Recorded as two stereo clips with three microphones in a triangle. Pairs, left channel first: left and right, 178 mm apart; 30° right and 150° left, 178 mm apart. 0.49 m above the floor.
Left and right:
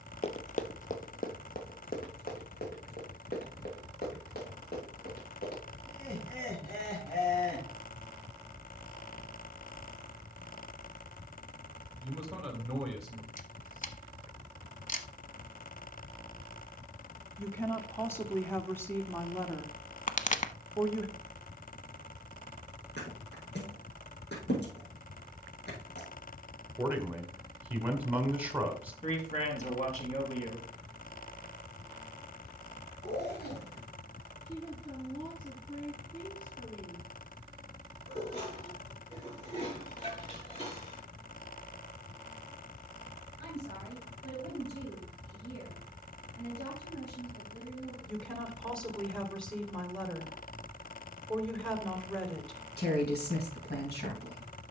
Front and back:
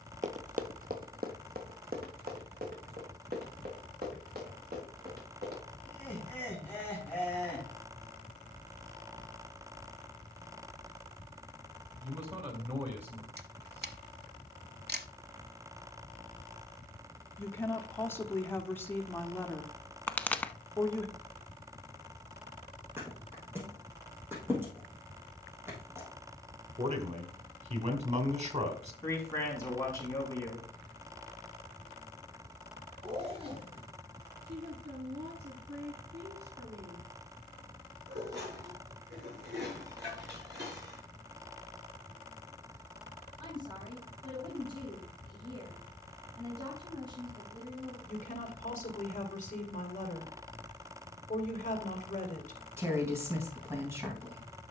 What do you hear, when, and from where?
0.2 s running footsteps: 125° left, 0.6 m; by 5.8 s 120° left, 5 m
5.9 s laughter: 50° left, 4.5 m
12.0 s a man speaking: 175° right, 1.8 m
13.4 s a camera shutter: 130° left, 0.9 m
17.4 s a woman speaking: 30° left, 1.1 m
20.1 s a pop: 50° left, 0.6 m
23.0 s a thud: 75° left, 4.5 m
26.8 s a man speaking: 170° right, 1.9 m
29.0 s a man speaking: 45° left, 3.5 m
33.0 s a zipper: 95° left, 3.5 m
34.5 s a woman speaking: 135° left, 7.5 m
38.1 s dishes clattering: 145° left, 6 m
43.4 s a woman speaking: 90° left, 3.5 m
48.1 s a woman speaking: 5° left, 2 m
52.8 s a woman speaking: 75° left, 3.5 m